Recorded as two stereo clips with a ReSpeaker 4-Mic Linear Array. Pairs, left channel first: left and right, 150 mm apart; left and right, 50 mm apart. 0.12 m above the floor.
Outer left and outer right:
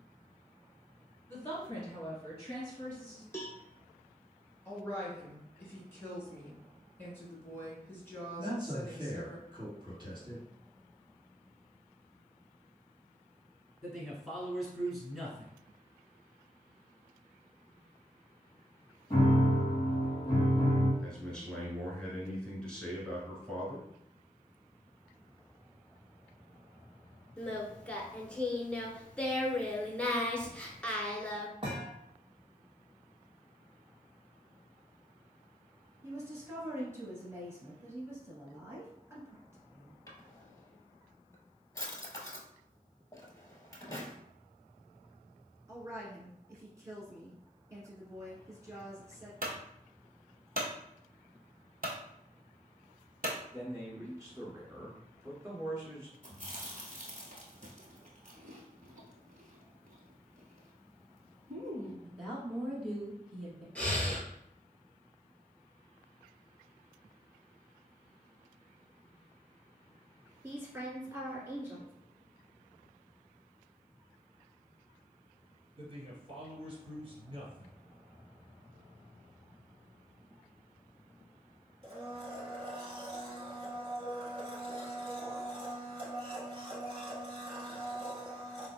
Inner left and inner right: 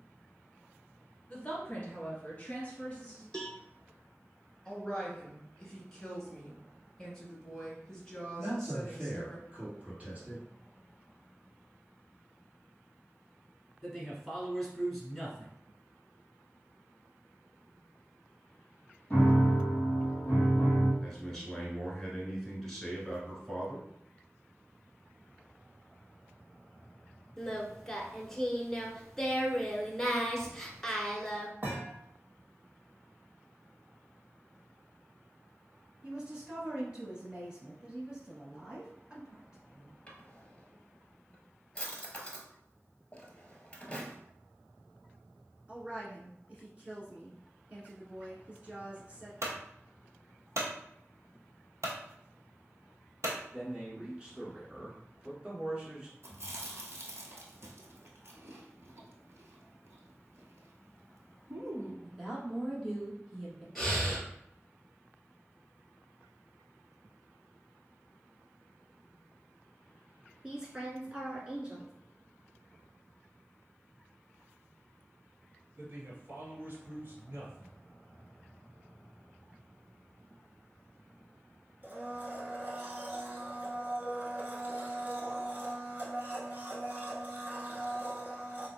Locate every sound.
1.3 s a woman speaking: 20° left (ahead or behind), 1.2 m; by 3.2 s 25° left (ahead or behind), 1.8 m
3.3 s a cowbell: 20° left (ahead or behind), 0.8 m
4.7 s a woman speaking: 15° left (ahead or behind), 1.4 m
8.4 s a man speaking: 30° right (ahead or behind), 1.9 m
13.8 s a man speaking: centre (ahead or behind), 1.1 m
19.1 s a piano: 30° left (ahead or behind), 1.2 m
21.0 s a man speaking: 5° left (ahead or behind), 1.1 m
27.4 s singing: 10° left (ahead or behind), 0.6 m
31.6 s a thud: 35° right (ahead or behind), 1.3 m
36.0 s a woman speaking: 20° right (ahead or behind), 1.1 m
40.1 s a drawer: 25° left (ahead or behind), 0.8 m
45.7 s a woman speaking: 25° right (ahead or behind), 1.4 m
49.4 s a clunk: 70° right (ahead or behind), 1.1 m
53.5 s a man speaking: 20° right (ahead or behind), 1.4 m
56.2 s chewing: 60° right (ahead or behind), 0.8 m
62.0 s a woman speaking: centre (ahead or behind), 1.0 m
63.8 s breathing: 10° left (ahead or behind), 1.3 m
70.4 s a woman speaking: 15° right (ahead or behind), 1.3 m
75.8 s a man speaking: 45° right (ahead or behind), 1.5 m
81.8 s a blender: 40° right (ahead or behind), 0.8 m